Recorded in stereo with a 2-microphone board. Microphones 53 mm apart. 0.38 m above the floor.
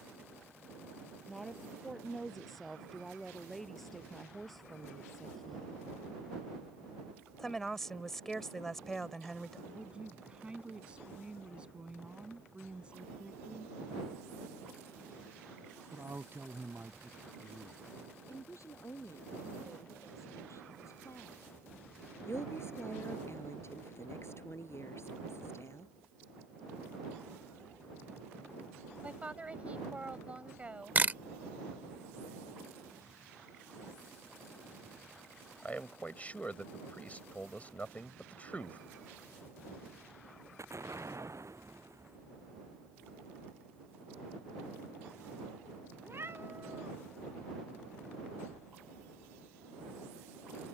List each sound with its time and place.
1.3 s a woman speaking: 5° left (ahead or behind)
7.4 s a woman speaking: 10° left (ahead or behind)
9.7 s a woman speaking: 20° right (ahead or behind)
15.9 s a man speaking: 45° right (ahead or behind)
18.3 s a woman speaking: 70° left (ahead or behind)
22.3 s a woman speaking: 55° left (ahead or behind)
29.0 s a woman speaking: 25° right (ahead or behind)
30.9 s a camera shutter: 30° right (ahead or behind)
35.6 s a man speaking: 30° left (ahead or behind)
40.6 s an explosion: 65° right (ahead or behind)
46.0 s a cat meowing: 50° right (ahead or behind)